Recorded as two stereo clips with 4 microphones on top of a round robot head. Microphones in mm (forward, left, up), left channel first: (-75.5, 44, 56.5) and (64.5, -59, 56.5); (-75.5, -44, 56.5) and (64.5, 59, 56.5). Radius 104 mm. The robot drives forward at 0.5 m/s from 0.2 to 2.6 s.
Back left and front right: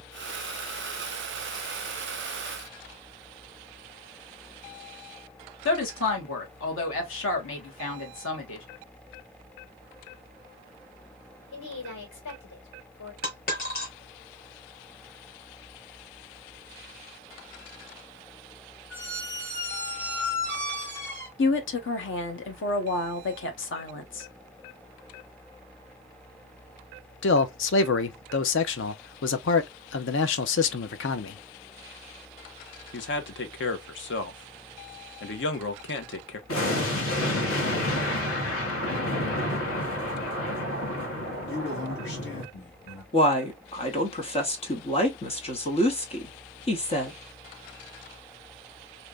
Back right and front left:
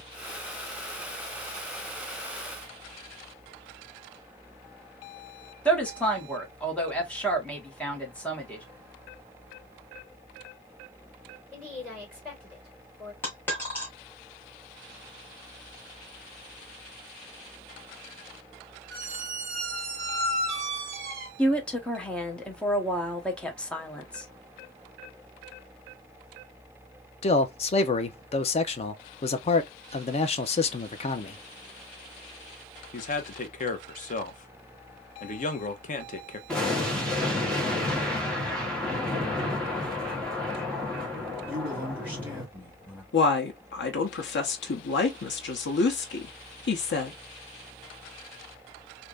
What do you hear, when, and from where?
5.7 s a woman speaking: 135° left, 1.7 m
11.5 s a woman speaking: 130° left, 2.5 m
13.2 s a dropped coin: 140° left, 1.4 m
18.9 s a squeak: 65° left, 1.7 m
21.4 s a woman speaking: 130° left, 1.1 m
27.2 s a man speaking: 160° left, 0.5 m
32.9 s a man speaking: 170° left, 0.8 m
36.5 s an explosion: 130° left, 1.5 m
41.5 s a man speaking: 120° left, 2.5 m
43.1 s a woman speaking: 160° right, 1.0 m